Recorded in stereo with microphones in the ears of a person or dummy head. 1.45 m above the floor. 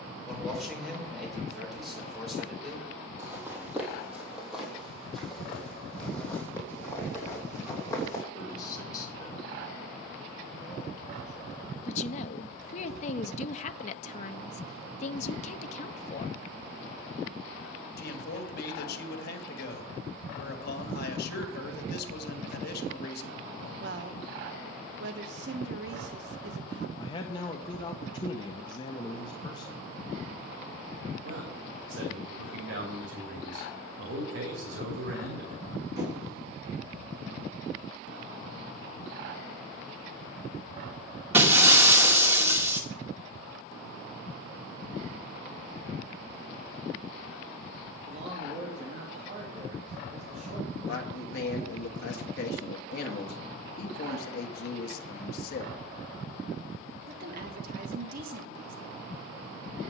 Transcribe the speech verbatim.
On watching him in eighteen thirties for sanity, But you know, weird things do happen at times, things we can't account for. She informed me that she would have to go, whereupon I assured her that this was an additional reason. Well, whether synderesis is a con- I have now a good opportunity of examining this person. Well, said he, looking down on the two leads, the whole case is over and ended. Long words are not hard words, just a short. Rotten man in the classification of animals, he forms a genus himself. Let them advertise indecently, then.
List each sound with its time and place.
0.3 s a man speaking: centre (ahead or behind), 4 m
3.2 s footsteps: 15° right (ahead or behind), 3 m; by 8.2 s 20° left (ahead or behind), 4 m
8.3 s a man speaking: 25° left (ahead or behind), 4 m
11.8 s a woman speaking: 45° left (ahead or behind), 0.6 m
18.0 s a man speaking: 65° left (ahead or behind), 1.8 m
23.8 s a woman speaking: 65° right (ahead or behind), 1.0 m
27.0 s a man speaking: 30° left (ahead or behind), 0.9 m
31.2 s a man speaking: 70° right (ahead or behind), 2.5 m
36.0 s a squeak: 15° right (ahead or behind), 6.5 m
41.3 s breaking glass: 15° right (ahead or behind), 1.7 m
48.1 s a man speaking: 35° right (ahead or behind), 2.5 m
50.8 s a man speaking: 60° left (ahead or behind), 1.3 m
57.1 s a woman speaking: 50° right (ahead or behind), 2 m